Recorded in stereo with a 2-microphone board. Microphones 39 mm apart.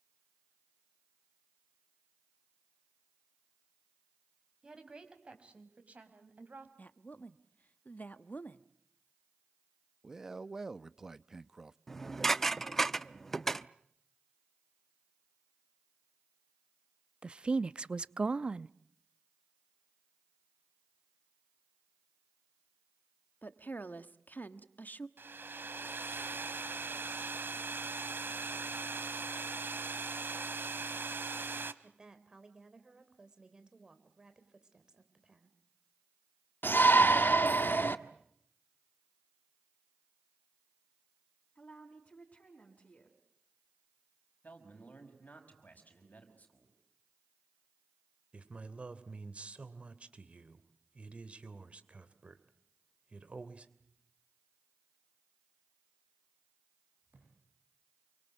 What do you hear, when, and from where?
4.6 s a woman speaking: 20° right (ahead or behind), 4 m; by 6.7 s 50° right (ahead or behind), 4 m
6.8 s a woman speaking: 45° left (ahead or behind), 1.1 m
10.0 s a man speaking: 15° right (ahead or behind), 0.6 m
11.9 s dishes clattering: 10° left (ahead or behind), 0.6 m
17.2 s a woman speaking: 30° right (ahead or behind), 0.6 m
23.4 s a woman speaking: 50° left (ahead or behind), 1.3 m
25.2 s a hair dryer: 70° right (ahead or behind), 1.0 m
31.8 s a woman speaking: 20° right (ahead or behind), 3.5 m
36.6 s a shout: 65° left (ahead or behind), 1.4 m
41.5 s a woman speaking: 35° left (ahead or behind), 5 m
44.4 s a man speaking: 45° left (ahead or behind), 6 m
48.3 s a man speaking: 35° right (ahead or behind), 2.5 m
53.8 s a thud: 60° right (ahead or behind), 10 m